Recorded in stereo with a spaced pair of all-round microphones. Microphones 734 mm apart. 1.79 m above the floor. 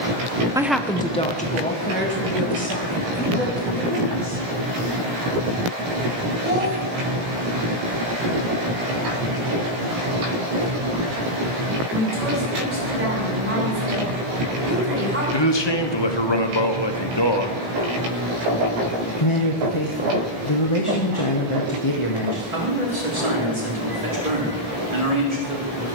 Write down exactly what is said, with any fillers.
I happened to dodge a ball. There's the other side. It is a shame to let her run about like a dog. Commander Faithful, the relation which I am about to give your Majesty. I'm going to search silence until it's returned and arrange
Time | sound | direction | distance
0.6 | a woman speaking | 5° right (ahead or behind) | 0.9 m
6.4 | a child speaking | 15° right (ahead or behind) | 6.5 m
11.9 | a woman speaking | 50° right (ahead or behind) | 6 m
15.3 | a man speaking | 35° left (ahead or behind) | 1.3 m
19.2 | a man speaking | 40° left (ahead or behind) | 1.4 m
22.5 | a man speaking | 55° right (ahead or behind) | 4.5 m